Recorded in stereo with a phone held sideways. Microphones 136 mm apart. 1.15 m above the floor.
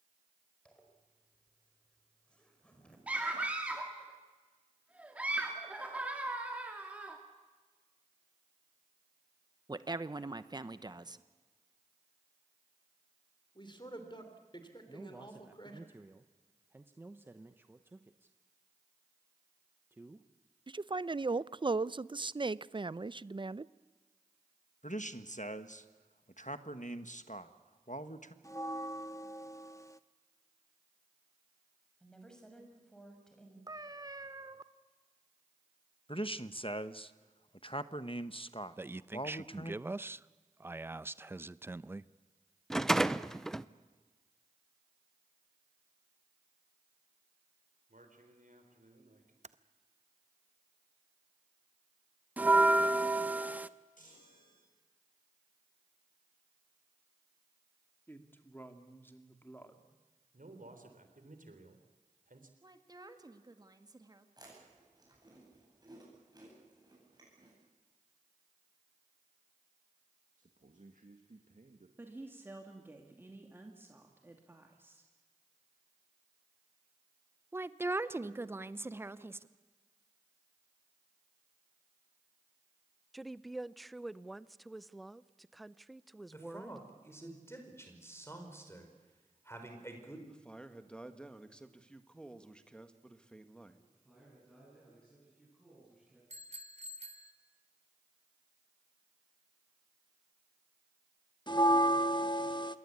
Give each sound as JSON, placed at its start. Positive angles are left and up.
{"t": 0.7, "sound": "a zipper", "side_deg": 10, "distance_m": 5.0}
{"t": 3.1, "sound": "a scream", "side_deg": -10, "distance_m": 2.0}
{"t": 9.7, "sound": "a woman speaking", "side_deg": -30, "distance_m": 1.0}
{"t": 13.6, "sound": "a man speaking", "side_deg": 35, "distance_m": 3.5}
{"t": 14.9, "sound": "a man speaking", "side_deg": -15, "distance_m": 0.9}
{"t": 20.7, "sound": "a man speaking", "side_deg": -35, "distance_m": 0.5}
{"t": 24.8, "sound": "a man speaking", "side_deg": 65, "distance_m": 1.5}
{"t": 28.4, "sound": "a bell", "side_deg": 25, "distance_m": 0.8}
{"t": 32.0, "sound": "a woman speaking", "side_deg": 5, "distance_m": 6.0}
{"t": 33.7, "sound": "a cat meowing", "side_deg": -30, "distance_m": 0.8}
{"t": 36.1, "sound": "a man speaking", "side_deg": 40, "distance_m": 1.0}
{"t": 38.8, "sound": "a man speaking", "side_deg": -15, "distance_m": 0.6}
{"t": 42.7, "sound": "a rattle", "side_deg": 5, "distance_m": 0.6}
{"t": 47.9, "sound": "a man speaking", "side_deg": -75, "distance_m": 5.0}
{"t": 49.4, "sound": "typing on a keyboard", "side_deg": -55, "distance_m": 0.6}
{"t": 52.4, "sound": "a bell", "side_deg": -10, "distance_m": 0.7}
{"t": 54.0, "sound": "a chime", "side_deg": 80, "distance_m": 7.0}
{"t": 58.1, "sound": "a woman speaking", "side_deg": 15, "distance_m": 2.5}
{"t": 60.3, "sound": "a man speaking", "side_deg": -85, "distance_m": 3.5}
{"t": 62.6, "sound": "a woman speaking", "side_deg": -30, "distance_m": 1.9}
{"t": 64.4, "sound": "chewing", "side_deg": -30, "distance_m": 9.0}
{"t": 70.4, "sound": "a man speaking", "side_deg": -70, "distance_m": 2.0}
{"t": 72.0, "sound": "a woman speaking", "side_deg": -15, "distance_m": 2.5}
{"t": 77.5, "sound": "a woman speaking", "side_deg": -15, "distance_m": 0.9}
{"t": 83.1, "sound": "a woman speaking", "side_deg": 0, "distance_m": 0.6}
{"t": 86.3, "sound": "a man speaking", "side_deg": 20, "distance_m": 5.0}
{"t": 90.3, "sound": "a man speaking", "side_deg": 5, "distance_m": 1.8}
{"t": 93.9, "sound": "a man speaking", "side_deg": 5, "distance_m": 9.0}
{"t": 96.3, "sound": "a bicycle bell", "side_deg": -55, "distance_m": 2.5}
{"t": 101.5, "sound": "a bell", "side_deg": 35, "distance_m": 0.8}